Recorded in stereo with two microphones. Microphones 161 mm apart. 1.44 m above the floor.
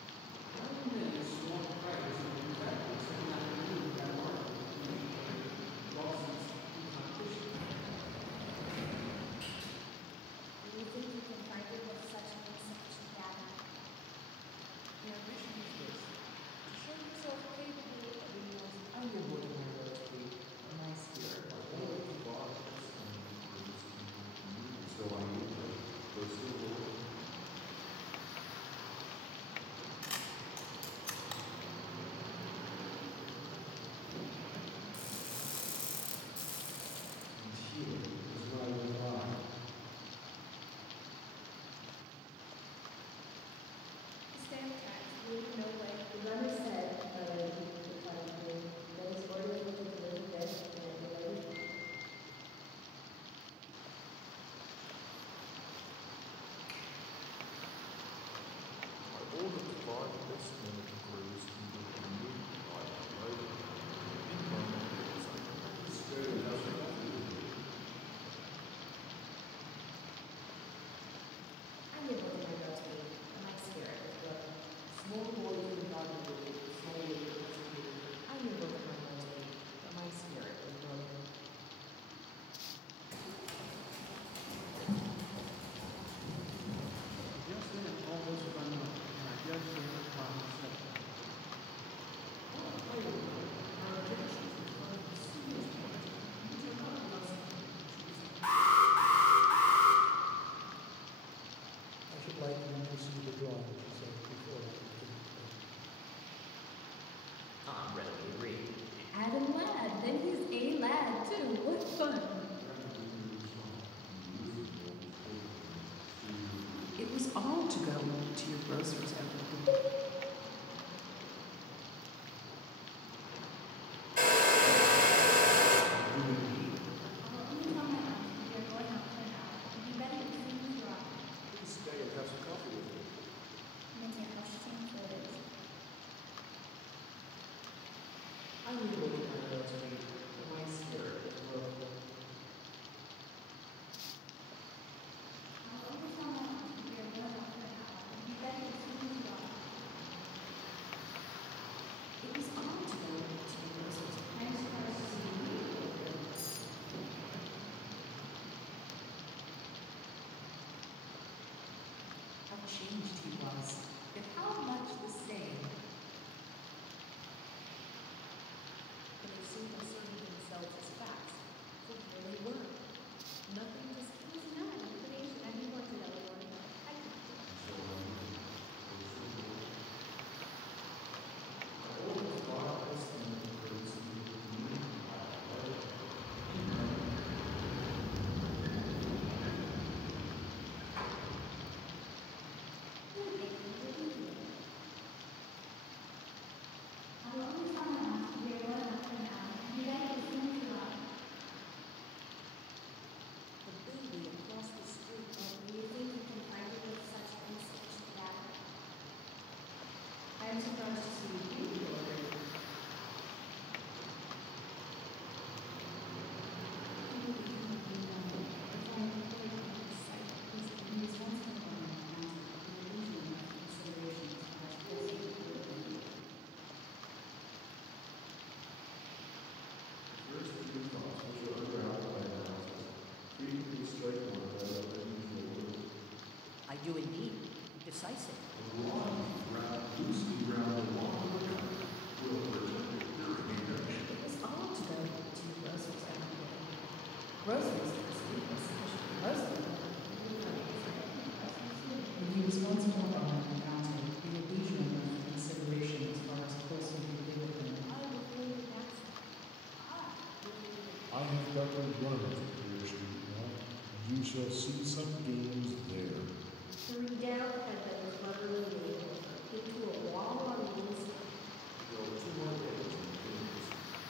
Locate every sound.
0.5 s a man speaking: 70° left (ahead or behind), 1.1 m
7.5 s a sliding door: 50° left (ahead or behind), 2 m
10.6 s a woman speaking: 25° left (ahead or behind), 0.8 m
15.0 s a woman speaking: 65° left (ahead or behind), 0.7 m
18.9 s a woman speaking: 45° right (ahead or behind), 0.6 m
21.5 s a man speaking: centre (ahead or behind), 2.5 m
24.8 s a man speaking: centre (ahead or behind), 2 m
30.0 s a camera shutter: 10° left (ahead or behind), 0.7 m
34.9 s crushing: 30° left (ahead or behind), 0.6 m
37.4 s a man speaking: 75° left (ahead or behind), 1.6 m
44.3 s a woman speaking: 80° left, 0.8 m
46.1 s a woman speaking: 50° left (ahead or behind), 1.9 m
51.5 s a microwave: centre (ahead or behind), 2.5 m
56.7 s a finger snap: centre (ahead or behind), 1.4 m
59.1 s a man speaking: 15° left (ahead or behind), 0.5 m
65.7 s a man speaking: 75° left (ahead or behind), 1.9 m
71.9 s a woman speaking: 60° left (ahead or behind), 1.0 m
74.9 s a woman speaking: 5° right (ahead or behind), 1.4 m
78.3 s a woman speaking: 20° left (ahead or behind), 0.8 m
83.1 s running footsteps: 15° right (ahead or behind), 1.4 m; by 87.2 s 70° left (ahead or behind), 4.5 m
87.3 s a man speaking: 5° right (ahead or behind), 0.6 m
92.5 s a man speaking: 40° left (ahead or behind), 1.3 m
98.4 s an alarm: 10° left (ahead or behind), 0.8 m
102.1 s a man speaking: 20° left (ahead or behind), 0.6 m
107.6 s a man speaking: 10° right (ahead or behind), 0.9 m
109.1 s a woman speaking: 70° left (ahead or behind), 0.5 m
112.6 s a man speaking: 15° left (ahead or behind), 1.8 m
117.0 s a woman speaking: 5° left (ahead or behind), 0.7 m
119.7 s a cowbell: 80° left, 0.6 m
124.2 s a hair dryer: 60° right (ahead or behind), 0.6 m
125.9 s a man speaking: 40° left (ahead or behind), 1.0 m
127.2 s a woman speaking: 10° right (ahead or behind), 1.2 m
131.5 s a man speaking: 20° right (ahead or behind), 0.7 m
133.9 s a woman speaking: 60° right (ahead or behind), 0.6 m
138.7 s a woman speaking: 50° left (ahead or behind), 1.2 m
145.6 s a woman speaking: 60° left (ahead or behind), 1.9 m
152.2 s a woman speaking: 45° left (ahead or behind), 1.1 m
154.3 s a woman speaking: 65° left (ahead or behind), 1.3 m
156.3 s cutlery clinking: 60° left (ahead or behind), 1.7 m
162.5 s a woman speaking: 75° left (ahead or behind), 0.9 m
169.2 s a woman speaking: 30° left (ahead or behind), 0.7 m
174.2 s a woman speaking: 5° right (ahead or behind), 0.9 m
177.4 s a man speaking: 50° left (ahead or behind), 1.4 m
181.8 s a man speaking: 65° left (ahead or behind), 2.5 m
186.2 s a sliding door: 15° right (ahead or behind), 1.3 m
193.1 s a woman speaking: centre (ahead or behind), 2 m
197.2 s a woman speaking: 70° left (ahead or behind), 2.5 m
203.7 s a woman speaking: 35° left (ahead or behind), 0.6 m
205.6 s a woman speaking: 40° left (ahead or behind), 1.1 m
210.4 s a woman speaking: 10° left (ahead or behind), 1.5 m
217.1 s a woman speaking: 55° left (ahead or behind), 0.8 m
220.8 s a woman speaking: 85° left, 0.9 m
224.8 s a woman speaking: 75° left (ahead or behind), 2.5 m
230.1 s a man speaking: 55° left (ahead or behind), 1.4 m
236.7 s a man speaking: 5° right (ahead or behind), 0.5 m
238.6 s a man speaking: 80° left, 1.4 m
244.1 s a woman speaking: 25° left (ahead or behind), 0.7 m
250.1 s a woman speaking: 60° left (ahead or behind), 1.9 m
252.2 s a woman speaking: 65° left (ahead or behind), 1.4 m
257.8 s a woman speaking: 30° left (ahead or behind), 0.9 m
261.1 s a man speaking: 40° right (ahead or behind), 0.6 m
266.9 s a woman speaking: 50° left (ahead or behind), 1.1 m
271.8 s a man speaking: 15° left (ahead or behind), 1.4 m